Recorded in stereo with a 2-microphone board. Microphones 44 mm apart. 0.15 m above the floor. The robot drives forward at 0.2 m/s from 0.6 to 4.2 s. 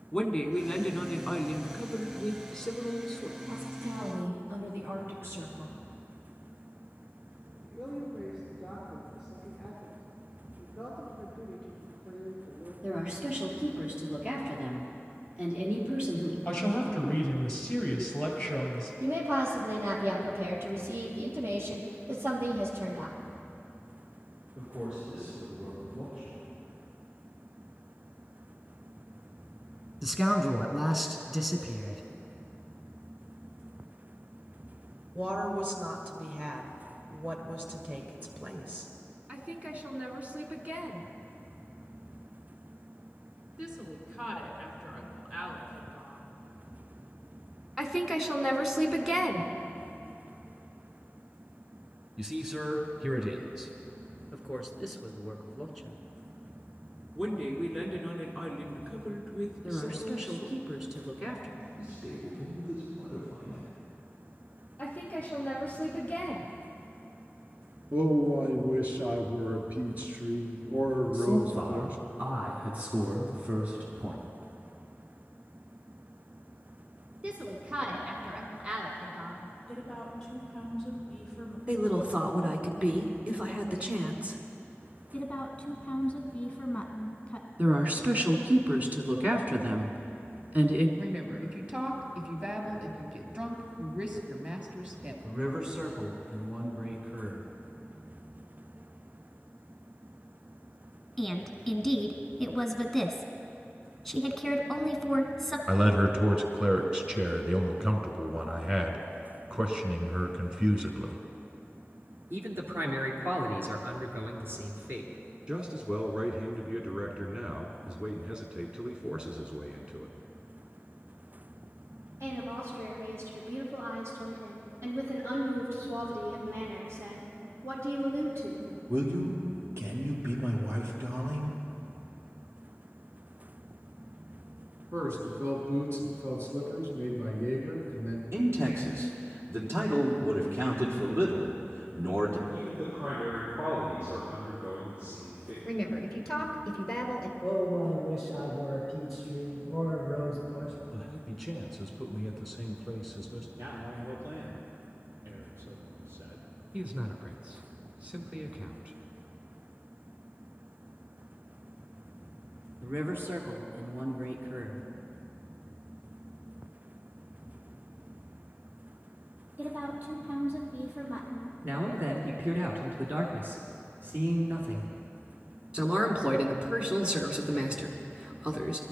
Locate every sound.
0.1 s a woman speaking: 15° left (ahead or behind), 1.0 m
3.5 s a woman speaking: 55° right (ahead or behind), 3 m
7.6 s a man speaking: 5° right (ahead or behind), 2.5 m
12.8 s a woman speaking: 25° right (ahead or behind), 3 m
16.4 s a woman speaking: 15° left (ahead or behind), 3 m
19.0 s a woman speaking: 60° right (ahead or behind), 3.5 m
24.6 s a man speaking: 20° right (ahead or behind), 5.5 m
30.0 s a man speaking: 5° right (ahead or behind), 1.3 m
35.1 s a woman speaking: 35° right (ahead or behind), 2 m
39.3 s a woman speaking: 30° right (ahead or behind), 1.4 m
43.6 s a woman speaking: 15° right (ahead or behind), 2 m
47.8 s a woman speaking: 5° right (ahead or behind), 1.1 m
52.2 s a man speaking: 15° right (ahead or behind), 1.7 m
54.3 s a man speaking: centre (ahead or behind), 1.4 m
57.1 s a woman speaking: 10° right (ahead or behind), 1.8 m
59.6 s a woman speaking: 5° right (ahead or behind), 1.3 m
61.6 s a man speaking: 25° right (ahead or behind), 4 m
64.8 s a woman speaking: 35° left (ahead or behind), 3.5 m
67.9 s a man speaking: 35° right (ahead or behind), 1.9 m
71.1 s a man speaking: 35° right (ahead or behind), 2.5 m
77.2 s a woman speaking: 30° right (ahead or behind), 1.4 m
79.7 s a woman speaking: 5° left (ahead or behind), 5 m
81.7 s a woman speaking: 30° right (ahead or behind), 1.5 m
85.1 s a woman speaking: 25° left (ahead or behind), 1.1 m
87.6 s a woman speaking: 35° right (ahead or behind), 1.3 m
91.0 s a woman speaking: 30° right (ahead or behind), 2.5 m
95.2 s a man speaking: 20° right (ahead or behind), 1.6 m
101.2 s a woman speaking: centre (ahead or behind), 1.1 m
105.7 s a man speaking: 20° right (ahead or behind), 1.6 m
112.3 s a man speaking: 55° right (ahead or behind), 2 m
115.5 s a man speaking: 20° right (ahead or behind), 1.1 m
122.2 s a woman speaking: 75° right (ahead or behind), 4 m
128.9 s a man speaking: 70° right (ahead or behind), 3.5 m
134.9 s a man speaking: 75° right (ahead or behind), 6 m
138.3 s a man speaking: 75° right (ahead or behind), 3.5 m
142.5 s a man speaking: 40° right (ahead or behind), 5 m
145.7 s a woman speaking: 5° left (ahead or behind), 2 m
147.4 s a man speaking: centre (ahead or behind), 4 m
150.9 s a man speaking: centre (ahead or behind), 1.4 m
153.6 s a man speaking: 65° right (ahead or behind), 4.5 m
156.7 s a man speaking: 25° right (ahead or behind), 1.6 m
162.8 s a man speaking: 50° right (ahead or behind), 2.0 m
169.6 s a woman speaking: 40° right (ahead or behind), 4 m
171.6 s a man speaking: 50° right (ahead or behind), 1.6 m
175.7 s a man speaking: 20° right (ahead or behind), 1.6 m